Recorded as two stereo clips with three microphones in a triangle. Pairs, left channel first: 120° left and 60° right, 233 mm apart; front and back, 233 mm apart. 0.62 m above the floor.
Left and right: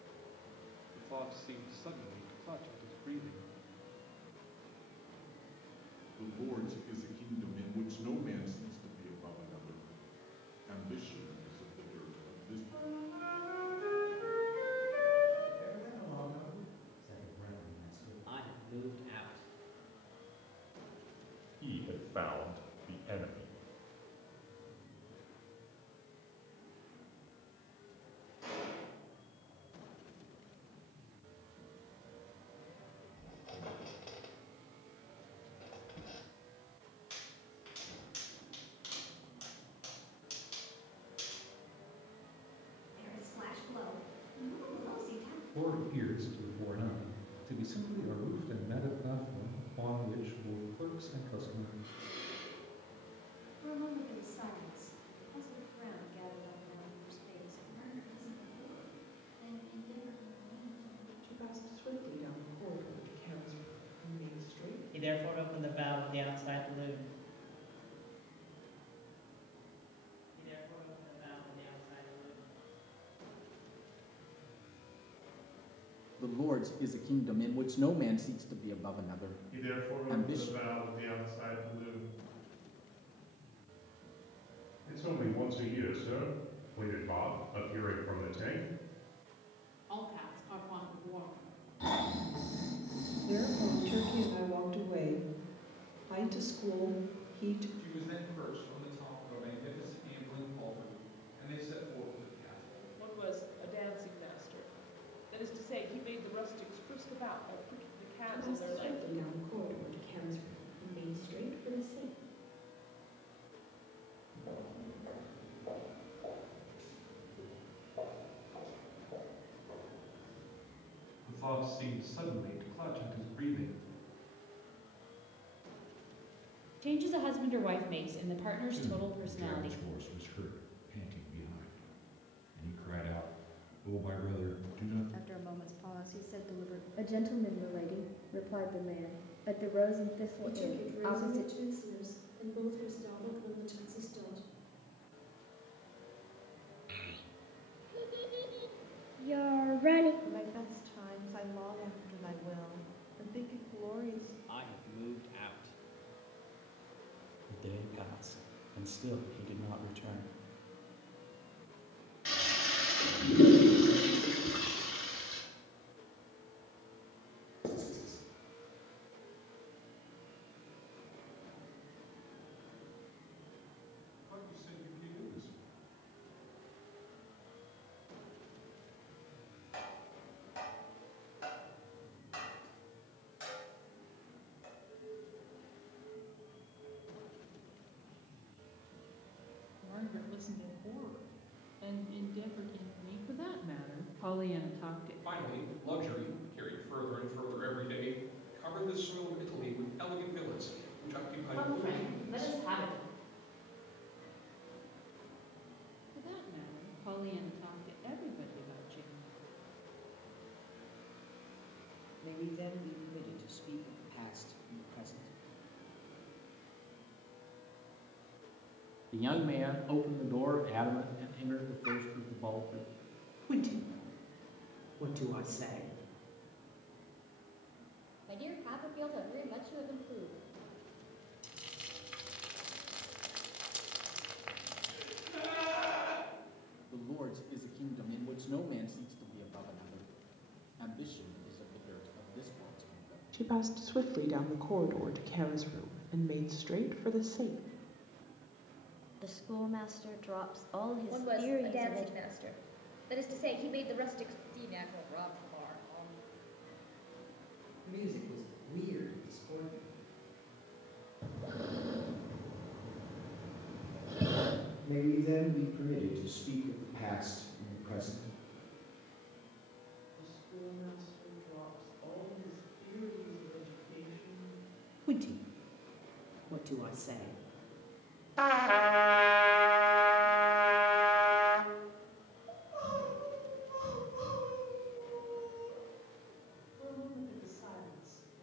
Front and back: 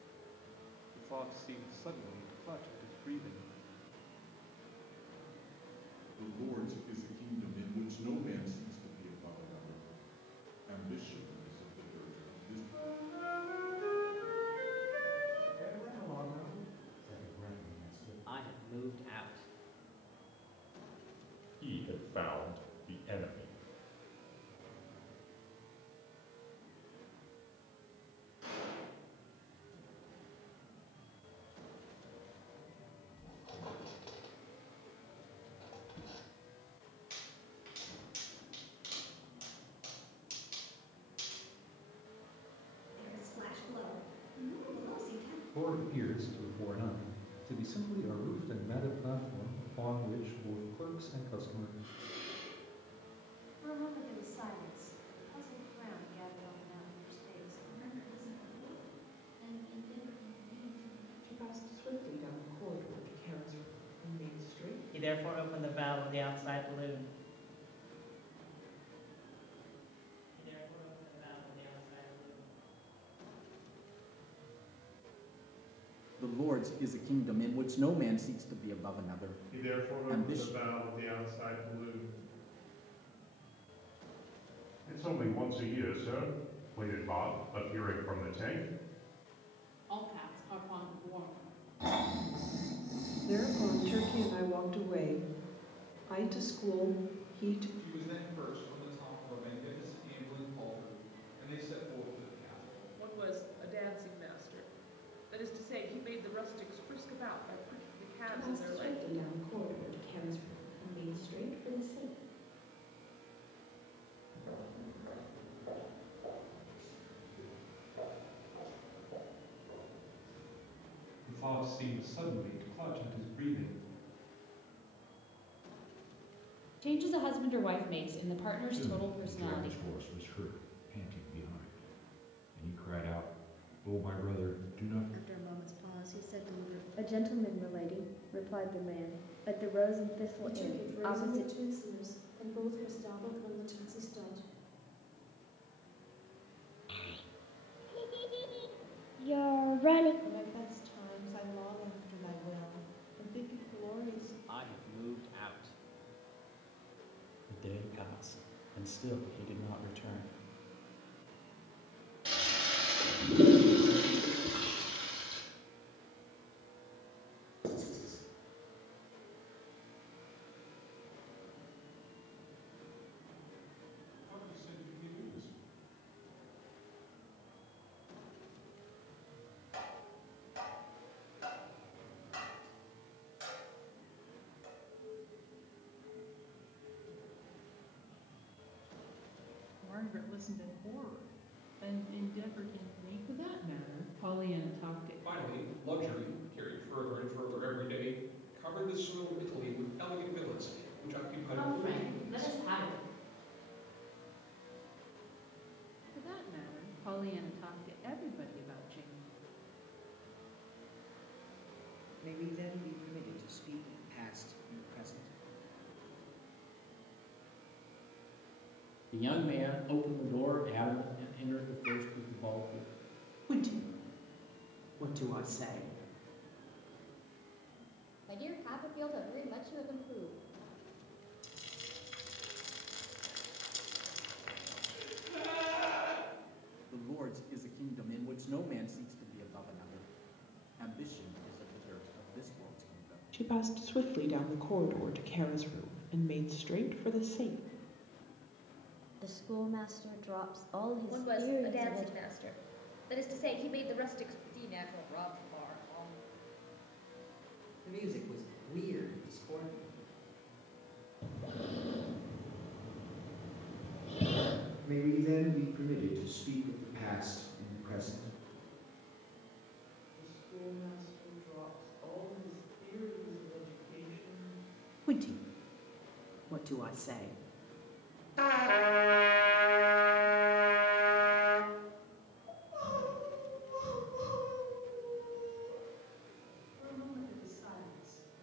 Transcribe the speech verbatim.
The fox seemed suddenly to clutch at his breathing. The Lord's is a kingdom in which no man seeks to be above another. Ambition is of the dirt of this world. I have moved out. He had found the enemy. Or appears to a foreign eye to be simply a roofed and matted platform upon which both clerks and customers. For a moment there was silence. A puzzled frown gathered on the mountaineer's face. Murder isn't a war. Then again, labor can remain intimidating. She passed swiftly down the corridor to Karen's room and made straight. He therefore opened the valve of the outside balloon. He therefore opened the valve of the outside balloon. The Lord's is a kingdom in which no man seeks to be above another. He therefore opened Ambition. the valve of the outside balloon. It's only once a year, sir, pleaded Bob, appearing from the tank. All cats are fond of warmth. Thereupon Turkey and I walked away. I to school, he to... She was then perched on the top of a magnificent ambling palfrey, and they set forth to the castle. One was a dancing master. That is to say, he made the rustics frisk about by pricking the calves of their legs. Swiftly down the corridor to Karen's room and made straight for the sea. The fox seemed suddenly to clutch at his breathing. Changes a husband or wife makes in the partner's Soon, total personality. The dragon's horse was heard, panting behind, and he cried out, "Oh, my brother, do not..." After a moment's pause, he said deliberately, "A gentleman, milady," replied the man, "at the Rose and Thistle Inn, opposite..." Two listeners, and both were startled when the taxi stopped. You're running. In my best times, I long after my will, and think it glorious. I have moved out. The day passed, and still he did not return. I thought you said you'd be losing. Margaret listened in horror, and endeavored in vain. For that matter, Pollyanna talked it. Finally, luxury, carried further and further every day, covered the soil of Italy with elegant villas, which occupied... Come, friend, let us have it. For that matter, Pollyanna talked to everybody about Jane. May we then be permitted to speak of the past and the present? The young man opened the door adamant and entered the first of the vaulted. Quentin, what do I say? My dear Copperfield, how very much you have improved. The Lord's is a kingdom in which no man seeks to be above another. Ambition is of the dirt of this world's kingdom. She passed swiftly down the corridor to Karen's room and made straight for the safe. The schoolmaster drops all his One was a dancing master. That is to say, he made the rustics... The natural robbed bar on. The music was weird and discordant. May we then be permitted to speak of the past and the present? The schoolmaster drops all his theories of education. Quentin, what do I say? For a moment there was silence.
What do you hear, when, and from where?
0.9 s a man speaking: 110° right, 0.8 m
6.2 s a man speaking: 145° right, 1.3 m
12.7 s a flute: 150° right, 4 m
15.6 s a man speaking: 80° left, 3.5 m
18.3 s a man speaking: 80° right, 0.8 m
21.6 s a man speaking: straight ahead, 1.0 m
28.4 s a gunshot: 165° right, 4 m
33.2 s a squeak: 65° left, 0.9 m
37.1 s a pop: 130° left, 3.5 m
43.0 s a woman speaking: 150° left, 4 m
45.5 s a man speaking: 70° right, 1.1 m
51.8 s dishes clattering: 160° left, 3.5 m
53.6 s a woman speaking: 80° left, 1.9 m
57.7 s a woman speaking: 150° left, 4.5 m
61.2 s a woman speaking: 105° left, 2.5 m
64.9 s a man speaking: 75° right, 1.4 m
70.3 s a man speaking: 160° left, 4.5 m
76.2 s a man speaking: 140° left, 0.5 m
79.5 s a man speaking: 140° left, 3 m
84.9 s a man speaking: 80° left, 3.5 m
89.9 s a woman speaking: 115° right, 1.9 m
91.8 s snoring: 105° left, 1.9 m
93.3 s a woman speaking: 80° right, 1.3 m
97.8 s a man speaking: 125° left, 3 m
103.0 s a woman speaking: 165° left, 1.0 m
108.3 s a woman speaking: 115° right, 2.5 m
114.3 s footsteps: 165° left, 1.9 m; by 120.8 s 175° right, 5.5 m
121.3 s a man speaking: 125° left, 4.5 m
126.8 s a woman speaking: 40° right, 0.9 m
128.7 s a man speaking: 80° left, 2 m
135.1 s a woman speaking: 160° right, 0.9 m
137.0 s a woman speaking: 95° left, 0.7 m
140.4 s a woman speaking: 105° right, 1.6 m
146.9 s a child speaking: 55° right, 0.5 m
150.2 s a woman speaking: 10° left, 0.8 m
154.5 s a man speaking: 130° left, 0.7 m
157.5 s a man speaking: 25° right, 0.8 m
162.2 s a toilet flushing: 115° left, 1.7 m
167.6 s writing: 155° left, 1.7 m
174.3 s a man speaking: 120° left, 4 m
179.7 s tapping: 150° left, 3.5 m
184.9 s a bird: 120° left, 4 m
189.8 s a woman speaking: 105° right, 1.2 m
193.3 s a woman speaking: 160° right, 0.9 m
195.2 s a man speaking: 130° left, 3 m
201.6 s a woman speaking: 160° right, 1.7 m
206.2 s a woman speaking: 100° right, 1.0 m
212.2 s a man speaking: 170° left, 0.8 m
219.1 s a man speaking: 20° left, 1.0 m
221.8 s a bird: 5° left, 0.6 m
223.5 s a woman speaking: 110° right, 1.3 m
228.3 s a woman speaking: 40° right, 1.0 m
231.4 s frying: 25° left, 0.6 m
234.9 s a gasp: 140° left, 3.5 m
236.9 s a man speaking: 125° left, 0.8 m
243.3 s a woman speaking: 5° right, 0.6 m
249.2 s a woman speaking: 140° right, 0.7 m
251.1 s a woman speaking: 30° right, 0.7 m
254.4 s a woman speaking: 35° right, 0.7 m
257.9 s a woman speaking: 85° right, 1.4 m
261.2 s breathing: straight ahead, 0.7 m
264.9 s a man speaking: straight behind, 1.1 m
270.2 s a woman speaking: 100° left, 2.5 m
275.1 s a woman speaking: 80° right, 0.7 m
278.4 s a trumpet: 30° left, 0.8 m
282.5 s crying: 130° left, 4.5 m
286.8 s a woman speaking: straight behind, 3 m